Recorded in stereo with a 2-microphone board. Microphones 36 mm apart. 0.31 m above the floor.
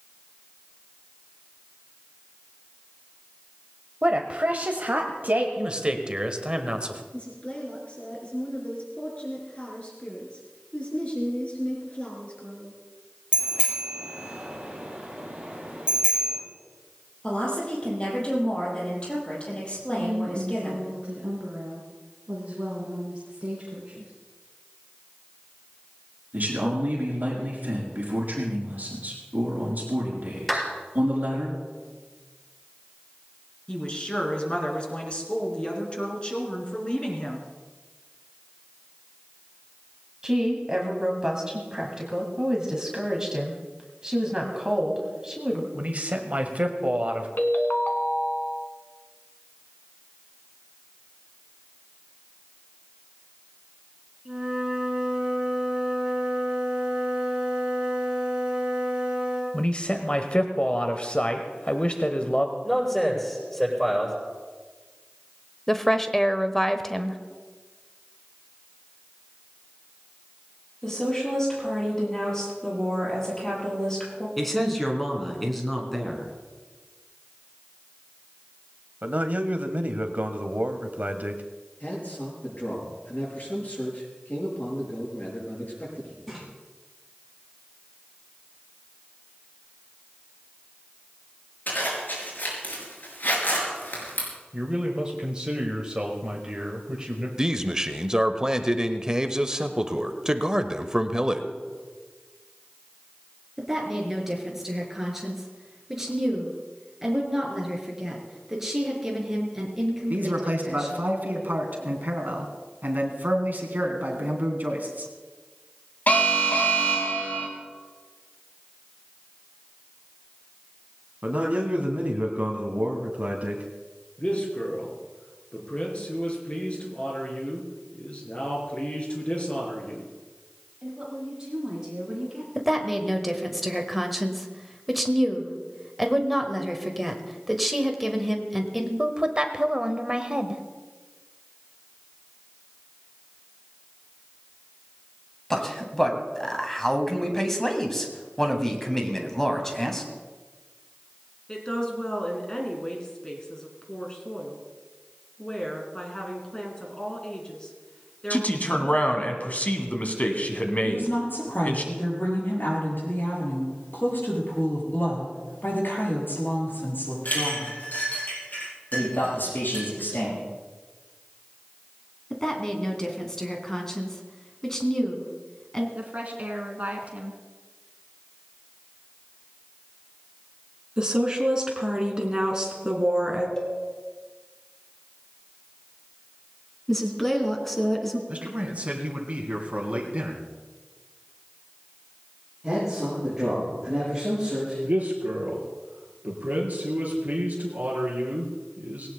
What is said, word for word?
What a precious hot day! A mistake, dearest. I am not so... Missus Blaylock, sir, is one of those fortunate higher spirits whose mission is to make the flowers grow. Philosophy can never do more than interpret and explain what is given. What is well known as the stagecoaches. They should only be lightly fed before training lessons or on sporting days. On the latter, he was sure his mother was going to scold the other turtle children for leaving him. She, ever robust and practical, always discouraged him. She was not cold. She would... When he sent my fifth ball out of... When he sent my fifth ball out of sight, I wished that his love... Nonsense, said Files. The fresh air revived him. The Socialist Party denounced the war as a capitalist... It says your mama is not there. But not younger than many who have gone to the war, replied Dick. Tad sought the draw, and after some search, came upon the goat rather unexpectedly. You really must consider yourself, my dear, which you've never... These machines are planted in caves of sepulture to guard them from pillage. But that made no difference to her conscience, which knew and would not let her forget that she had given him an incomplete... These were placed about five feet apart and parallel, and then firmly secured by bamboo joists. But not younger than many who have gone to the war, replied Dick. This girl, the prince who was pleased to honor you, is now pleased to dishonor you. And what will you do, my dear, when you get... But that made no difference to her conscience, which knew and would not let her forget that she had given him an in... Who put that pillow under my head? But, but, uh, how can we pay slaves? One of the committeemen at large asked. It does well in any waste spaces of poor soil, where, by having plants of all ages, there Titi turned round and perceived the mistake she had made. It was not surprising they're bringing him out into the avenue, close to the pool of blood, by the coyotes long since looked dry. But he thought the species extinct. But that made no difference to her conscience, which knew, and the fresh air revived him. The Socialist Party denounced the war at... Missus Blaylock, sir, is... Mister Grant said he would be here for a late dinner. Tad saw the draw, and after some search... This girl, the prince who was pleased to honor you, is...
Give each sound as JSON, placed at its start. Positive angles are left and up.
{"t": 4.0, "sound": "a woman speaking", "side_deg": -30, "distance_m": 1.0}
{"t": 5.6, "sound": "a man speaking", "side_deg": -25, "distance_m": 1.3}
{"t": 7.1, "sound": "a woman speaking", "side_deg": 35, "distance_m": 4.0}
{"t": 13.3, "sound": "a bicycle bell", "side_deg": -35, "distance_m": 5.5}
{"t": 17.2, "sound": "a woman speaking", "side_deg": 30, "distance_m": 8.0}
{"t": 20.0, "sound": "a woman speaking", "side_deg": -35, "distance_m": 3.5}
{"t": 26.3, "sound": "a man speaking", "side_deg": -50, "distance_m": 5.5}
{"t": 30.5, "sound": "a clap", "side_deg": 5, "distance_m": 5.5}
{"t": 33.7, "sound": "a woman speaking", "side_deg": 30, "distance_m": 3.5}
{"t": 40.2, "sound": "a woman speaking", "side_deg": -20, "distance_m": 2.5}
{"t": 45.7, "sound": "a man speaking", "side_deg": -40, "distance_m": 1.8}
{"t": 47.4, "sound": "a ringtone", "side_deg": 60, "distance_m": 1.6}
{"t": 54.2, "sound": "a flute", "side_deg": -25, "distance_m": 3.0}
{"t": 59.5, "sound": "a man speaking", "side_deg": 35, "distance_m": 1.1}
{"t": 62.6, "sound": "a man speaking", "side_deg": 10, "distance_m": 7.0}
{"t": 65.7, "sound": "a woman speaking", "side_deg": 10, "distance_m": 0.8}
{"t": 70.8, "sound": "a woman speaking", "side_deg": 15, "distance_m": 8.0}
{"t": 74.4, "sound": "a man speaking", "side_deg": 5, "distance_m": 3.0}
{"t": 79.0, "sound": "a man speaking", "side_deg": -45, "distance_m": 1.3}
{"t": 81.8, "sound": "a man speaking", "side_deg": 50, "distance_m": 6.5}
{"t": 86.3, "sound": "a splash", "side_deg": 0, "distance_m": 8.5}
{"t": 91.7, "sound": "a zipper", "side_deg": 65, "distance_m": 5.5}
{"t": 94.5, "sound": "a man speaking", "side_deg": -20, "distance_m": 1.5}
{"t": 97.4, "sound": "a man speaking", "side_deg": -15, "distance_m": 0.8}
{"t": 103.6, "sound": "a woman speaking", "side_deg": -10, "distance_m": 4.5}
{"t": 110.1, "sound": "a man speaking", "side_deg": -60, "distance_m": 3.0}
{"t": 116.1, "sound": "an alarm", "side_deg": 55, "distance_m": 3.0}
{"t": 121.2, "sound": "a man speaking", "side_deg": -45, "distance_m": 1.9}
{"t": 124.2, "sound": "a man speaking", "side_deg": 35, "distance_m": 4.0}
{"t": 130.8, "sound": "a woman speaking", "side_deg": -20, "distance_m": 9.5}
{"t": 132.6, "sound": "a woman speaking", "side_deg": 0, "distance_m": 1.5}
{"t": 139.0, "sound": "a woman speaking", "side_deg": -25, "distance_m": 1.2}
{"t": 145.5, "sound": "a man speaking", "side_deg": 10, "distance_m": 2.0}
{"t": 151.5, "sound": "a woman speaking", "side_deg": 20, "distance_m": 3.0}
{"t": 158.3, "sound": "a man speaking", "side_deg": 45, "distance_m": 2.0}
{"t": 160.8, "sound": "a woman speaking", "side_deg": 80, "distance_m": 7.0}
{"t": 167.2, "sound": "a clink", "side_deg": 50, "distance_m": 6.0}
{"t": 168.9, "sound": "a man speaking", "side_deg": 75, "distance_m": 8.5}
{"t": 172.3, "sound": "a woman speaking", "side_deg": 15, "distance_m": 2.5}
{"t": 175.9, "sound": "a woman speaking", "side_deg": -45, "distance_m": 3.0}
{"t": 181.0, "sound": "a woman speaking", "side_deg": -20, "distance_m": 3.0}
{"t": 183.6, "sound": "a cowbell", "side_deg": 20, "distance_m": 3.0}
{"t": 186.9, "sound": "a woman speaking", "side_deg": 10, "distance_m": 3.0}
{"t": 188.3, "sound": "a man speaking", "side_deg": -40, "distance_m": 2.5}
{"t": 192.6, "sound": "a man speaking", "side_deg": -10, "distance_m": 8.0}
{"t": 194.8, "sound": "a man speaking", "side_deg": -50, "distance_m": 4.5}